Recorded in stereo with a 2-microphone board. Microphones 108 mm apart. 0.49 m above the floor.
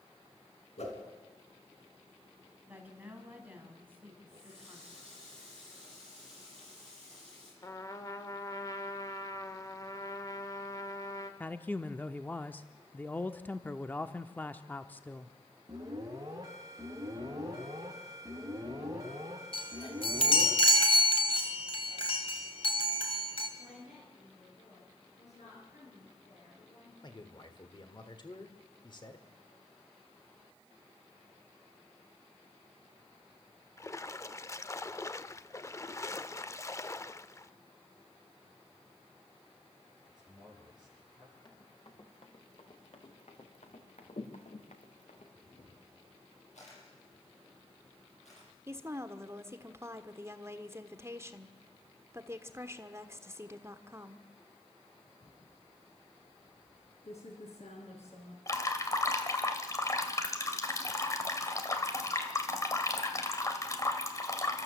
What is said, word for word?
Thou can now lie down and sleep with good conscience. Catechumen though he was, the old temper would often flash out still. My good wife will be a mother to her, he said. He smiled a little as he complied with the young lady's invitation, but the expression of ecstasy did not come. This is the sound of someone.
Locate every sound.
0.8 s a whoosh: 70° left (ahead or behind), 3 m
2.7 s a woman speaking: 15° right (ahead or behind), 4 m
4.3 s a running tap: 5° left (ahead or behind), 8 m
7.6 s a trumpet: 30° left (ahead or behind), 1.4 m
11.4 s a man speaking: 15° left (ahead or behind), 0.7 m
15.7 s an alarm: 30° right (ahead or behind), 4 m
19.5 s a chime: 55° left (ahead or behind), 2.5 m
23.6 s a woman speaking: 80° left, 8.5 m
27.0 s a man speaking: 40° left (ahead or behind), 1.7 m
33.8 s a splash: 25° left (ahead or behind), 0.5 m
40.1 s a man speaking: 35° left (ahead or behind), 9 m
41.5 s running footsteps: 45° left (ahead or behind), 3.5 m; by 45.2 s 80° left, 3 m
45.4 s a camera shutter: 85° left, 9 m
48.7 s a woman speaking: 25° right (ahead or behind), 1.1 m
55.2 s typing on a keyboard: 70° left (ahead or behind), 4 m
58.5 s dripping: 25° left (ahead or behind), 1.9 m